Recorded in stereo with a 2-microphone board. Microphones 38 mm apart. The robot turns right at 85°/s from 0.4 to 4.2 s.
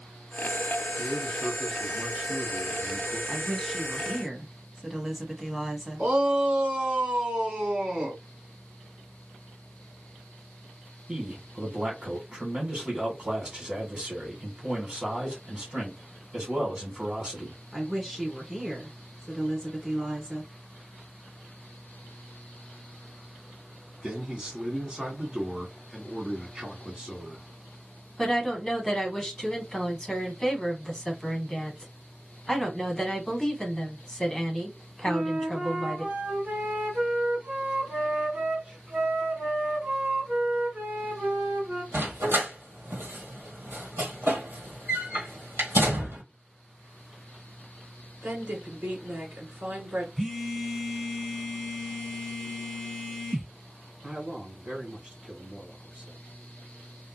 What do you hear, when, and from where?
1.0 s a man speaking: 115° left, 1.2 m; by 3.2 s 60° right, 1.2 m
3.3 s a woman speaking: 20° left (ahead or behind), 1.1 m; by 6.1 s 5° right (ahead or behind), 1.1 m
6.0 s a shout: 45° right (ahead or behind), 2.5 m
11.1 s a man speaking: 25° right (ahead or behind), 1.7 m
17.7 s a woman speaking: centre (ahead or behind), 1.3 m
24.0 s a man speaking: 20° right (ahead or behind), 1.3 m
28.2 s a woman speaking: 20° left (ahead or behind), 1.1 m
35.0 s a flute: 40° right (ahead or behind), 1.7 m
41.9 s a dog barking: 70° right (ahead or behind), 1.6 m
48.2 s a woman speaking: 55° right (ahead or behind), 1.9 m
50.2 s a phone buzzing: centre (ahead or behind), 1.0 m
54.0 s a man speaking: 25° right (ahead or behind), 1.9 m